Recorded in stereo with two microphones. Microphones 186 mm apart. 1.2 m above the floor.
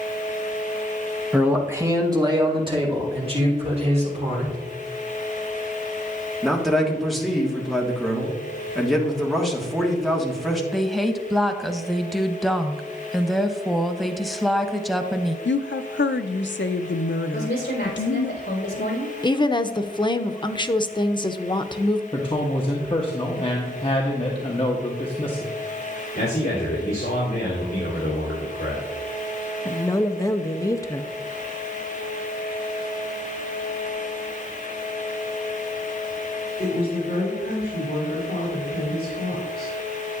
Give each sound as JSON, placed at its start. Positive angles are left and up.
{"t": 1.3, "sound": "a man speaking", "side_deg": -5, "distance_m": 1.2}
{"t": 6.4, "sound": "a man speaking", "side_deg": 0, "distance_m": 1.6}
{"t": 10.7, "sound": "a woman speaking", "side_deg": 0, "distance_m": 0.7}
{"t": 15.4, "sound": "a woman speaking", "side_deg": 80, "distance_m": 0.5}
{"t": 17.3, "sound": "a woman speaking", "side_deg": 60, "distance_m": 4.0}
{"t": 19.2, "sound": "a woman speaking", "side_deg": 25, "distance_m": 0.5}
{"t": 22.1, "sound": "a man speaking", "side_deg": 30, "distance_m": 1.0}
{"t": 26.1, "sound": "a man speaking", "side_deg": 55, "distance_m": 3.0}
{"t": 29.6, "sound": "a woman speaking", "side_deg": 20, "distance_m": 0.6}
{"t": 36.6, "sound": "a woman speaking", "side_deg": 55, "distance_m": 4.5}